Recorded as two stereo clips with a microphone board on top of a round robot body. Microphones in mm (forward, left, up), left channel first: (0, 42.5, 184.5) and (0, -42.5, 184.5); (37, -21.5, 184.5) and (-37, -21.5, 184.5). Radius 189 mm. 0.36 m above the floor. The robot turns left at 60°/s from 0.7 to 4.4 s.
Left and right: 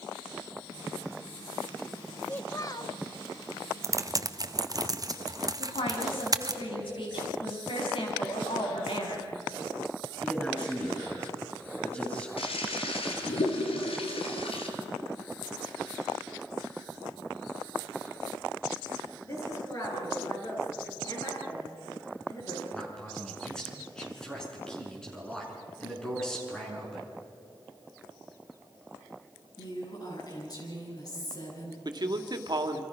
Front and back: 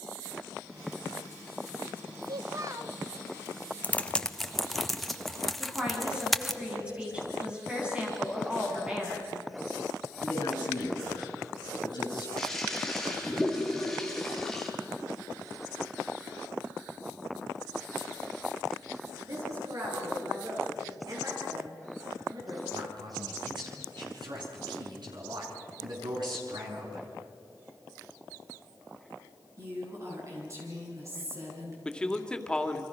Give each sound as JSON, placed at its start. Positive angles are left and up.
{"t": 2.2, "sound": "a child speaking", "azimuth_deg": 165, "distance_m": 1.0}
{"t": 3.8, "sound": "typing on a keyboard", "azimuth_deg": -55, "distance_m": 1.3}
{"t": 5.6, "sound": "a woman speaking", "azimuth_deg": 105, "distance_m": 5.5}
{"t": 10.2, "sound": "a man speaking", "azimuth_deg": 20, "distance_m": 7.5}
{"t": 12.4, "sound": "a toilet flushing", "azimuth_deg": 85, "distance_m": 2.5}
{"t": 19.2, "sound": "a woman speaking", "azimuth_deg": 140, "distance_m": 10.0}
{"t": 22.7, "sound": "a man speaking", "azimuth_deg": 170, "distance_m": 6.5}
{"t": 29.6, "sound": "a woman speaking", "azimuth_deg": 130, "distance_m": 7.5}
{"t": 31.9, "sound": "a man speaking", "azimuth_deg": -75, "distance_m": 2.5}